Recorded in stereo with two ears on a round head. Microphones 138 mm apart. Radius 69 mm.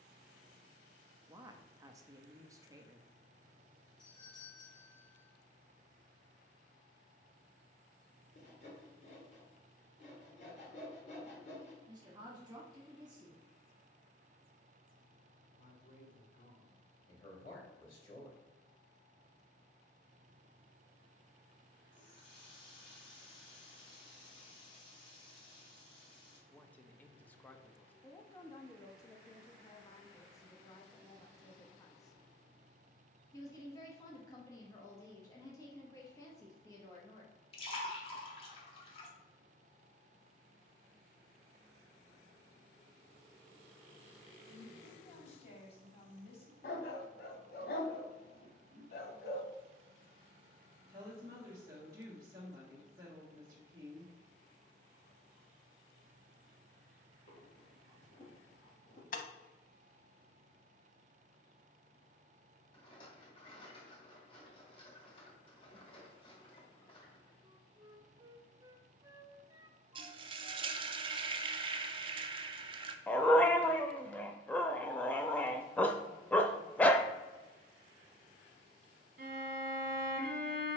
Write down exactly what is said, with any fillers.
Why? Asked the amused trader. Mister Hobbs dropped into his seat. My weight is gone. In her heart was joy. What an indescribable. They walked on down the road to the painted caravan gates and the drive that led up to the big house. He was getting very fond of company in her old age and had taken a great fancy to Theodora North. He listened downstairs and found Missy. Tell his mother so, do, somebody, said old Mister King.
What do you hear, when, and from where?
1.3 s a woman speaking: 20° right (ahead or behind), 0.5 m
4.0 s a doorbell: 30° left (ahead or behind), 2.5 m
8.3 s sawing: 45° left (ahead or behind), 2.5 m
11.9 s a woman speaking: 15° right (ahead or behind), 1.3 m
15.6 s a man speaking: 50° left (ahead or behind), 1.4 m
17.1 s a man speaking: 35° left (ahead or behind), 3 m
21.9 s a running tap: 35° left (ahead or behind), 2 m
26.5 s a man speaking: 10° left (ahead or behind), 0.6 m
28.0 s a woman speaking: 20° left (ahead or behind), 0.7 m
33.3 s a woman speaking: 20° left (ahead or behind), 1.1 m
37.5 s a splash: 35° left (ahead or behind), 1.7 m
44.5 s a woman speaking: 45° left (ahead or behind), 3 m
46.6 s a dog barking: 65° left (ahead or behind), 1.1 m
50.9 s a woman speaking: 20° right (ahead or behind), 1.3 m
57.3 s breathing: 45° left (ahead or behind), 1.7 m
59.1 s breaking glass: 55° left (ahead or behind), 0.9 m
62.7 s a rattle: 40° left (ahead or behind), 2.5 m
67.4 s a flute: 25° right (ahead or behind), 0.6 m
70.0 s frying: 35° right (ahead or behind), 0.6 m
73.1 s a dog barking: 10° left (ahead or behind), 0.5 m
79.2 s a violin: 60° right (ahead or behind), 1.2 m